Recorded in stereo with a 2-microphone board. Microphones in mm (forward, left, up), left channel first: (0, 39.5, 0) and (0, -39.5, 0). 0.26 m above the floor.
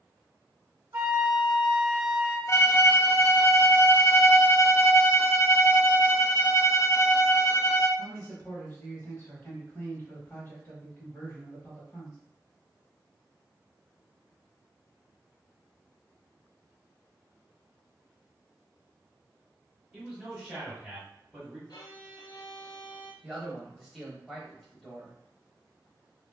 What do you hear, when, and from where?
0.9 s a flute: 35° right (ahead or behind), 1.0 m
2.5 s a violin: 40° left (ahead or behind), 0.6 m
8.0 s a man speaking: 25° left (ahead or behind), 1.4 m
19.9 s a man speaking: 10° right (ahead or behind), 1.8 m
21.7 s a violin: 65° left (ahead or behind), 0.7 m
23.2 s a man speaking: centre (ahead or behind), 0.9 m